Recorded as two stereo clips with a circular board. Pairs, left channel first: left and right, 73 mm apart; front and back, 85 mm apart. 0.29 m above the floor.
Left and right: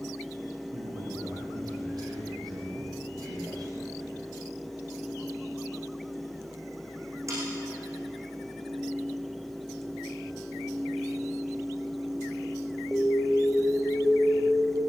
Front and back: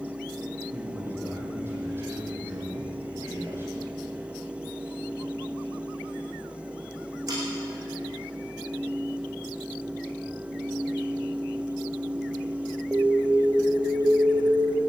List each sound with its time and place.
0.7 s a man speaking: 115° right, 9 m
7.3 s sawing: 135° right, 7.5 m
12.9 s an alarm: 150° left, 1.8 m